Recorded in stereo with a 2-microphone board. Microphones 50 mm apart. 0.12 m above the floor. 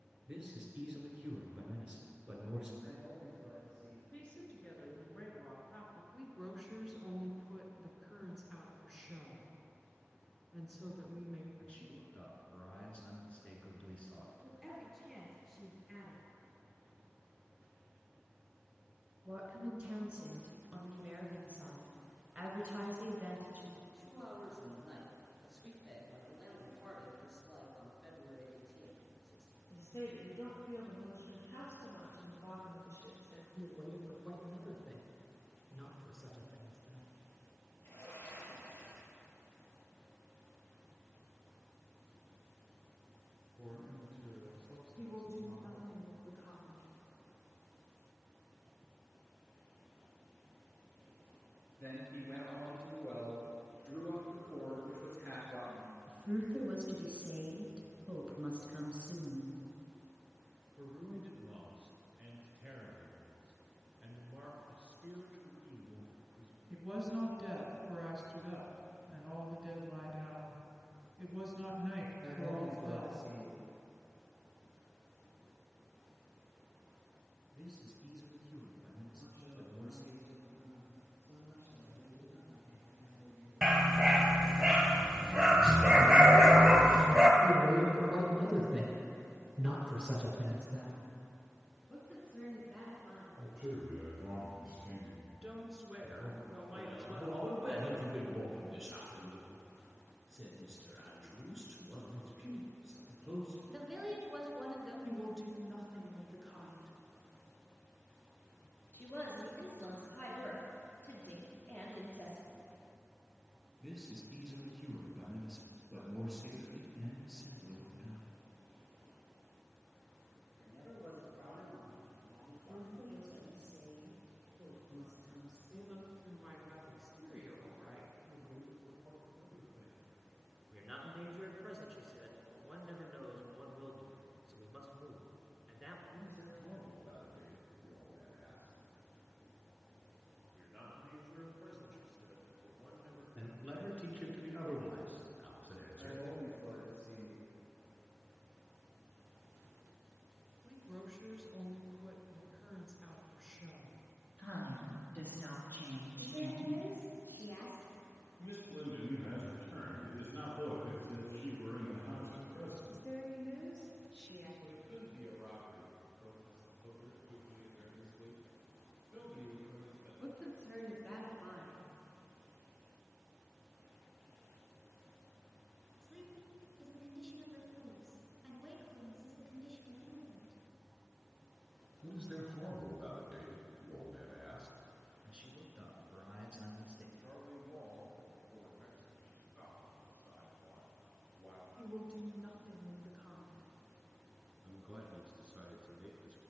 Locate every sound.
0.3 s a man speaking: 15° right (ahead or behind), 1.7 m
2.8 s a man speaking: 15° left (ahead or behind), 1.9 m
4.1 s a woman speaking: 25° left (ahead or behind), 1.4 m
6.1 s a woman speaking: centre (ahead or behind), 1.1 m
11.6 s a man speaking: 20° left (ahead or behind), 1.2 m
14.4 s a woman speaking: 10° left (ahead or behind), 2.5 m
19.2 s a woman speaking: 25° right (ahead or behind), 1.3 m
23.8 s a man speaking: centre (ahead or behind), 2 m
29.7 s a woman speaking: 65° left (ahead or behind), 2.5 m
33.5 s a man speaking: 10° left (ahead or behind), 1.4 m
37.8 s a sliding door: 50° left (ahead or behind), 1.6 m
43.6 s a man speaking: 25° left (ahead or behind), 1.9 m
45.0 s a woman speaking: 60° left (ahead or behind), 2.5 m
51.8 s a man speaking: 40° left (ahead or behind), 2.0 m
56.1 s a woman speaking: 20° right (ahead or behind), 1.2 m
60.8 s a man speaking: 20° right (ahead or behind), 1.3 m
66.7 s a woman speaking: 15° right (ahead or behind), 1.4 m
72.2 s a man speaking: 10° left (ahead or behind), 2.5 m
77.5 s a man speaking: 10° right (ahead or behind), 1.8 m
79.1 s a man speaking: 50° left (ahead or behind), 2 m
83.6 s a dog barking: 10° right (ahead or behind), 0.9 m
87.4 s a man speaking: 20° left (ahead or behind), 1.9 m
91.9 s a woman speaking: 25° left (ahead or behind), 1.6 m
93.4 s a man speaking: 15° right (ahead or behind), 2 m
95.4 s a woman speaking: 10° right (ahead or behind), 1.3 m
96.7 s a man speaking: 5° right (ahead or behind), 2.0 m
103.7 s a woman speaking: 10° right (ahead or behind), 1.1 m
105.0 s a woman speaking: centre (ahead or behind), 1.7 m
108.9 s a woman speaking: 40° left (ahead or behind), 1.9 m
113.8 s a man speaking: 10° left (ahead or behind), 2.5 m
120.6 s a man speaking: 45° left (ahead or behind), 1.9 m
122.5 s a woman speaking: 20° right (ahead or behind), 1.9 m
125.7 s a woman speaking: 5° right (ahead or behind), 1.6 m
128.2 s a man speaking: 25° right (ahead or behind), 1.7 m
130.7 s a man speaking: 5° left (ahead or behind), 1.1 m
136.1 s a man speaking: 50° left (ahead or behind), 2.0 m
140.5 s a man speaking: 10° left (ahead or behind), 2.0 m
143.3 s a man speaking: 20° left (ahead or behind), 1.4 m
146.0 s a man speaking: 30° left (ahead or behind), 1.9 m
150.6 s a woman speaking: centre (ahead or behind), 1.2 m
154.4 s a woman speaking: 35° left (ahead or behind), 1.7 m
156.2 s a woman speaking: 35° left (ahead or behind), 1.9 m
158.4 s a man speaking: 60° left (ahead or behind), 2.5 m
162.9 s a woman speaking: 20° left (ahead or behind), 1.6 m
164.6 s a man speaking: 15° right (ahead or behind), 2.5 m
170.2 s a woman speaking: 20° left (ahead or behind), 1.2 m
176.0 s a woman speaking: 10° right (ahead or behind), 1.4 m
182.0 s a man speaking: centre (ahead or behind), 1.8 m
185.2 s a man speaking: 20° right (ahead or behind), 1.1 m
187.2 s a man speaking: 35° left (ahead or behind), 1.5 m
191.8 s a woman speaking: 20° right (ahead or behind), 1.1 m
194.6 s a man speaking: 20° right (ahead or behind), 1.4 m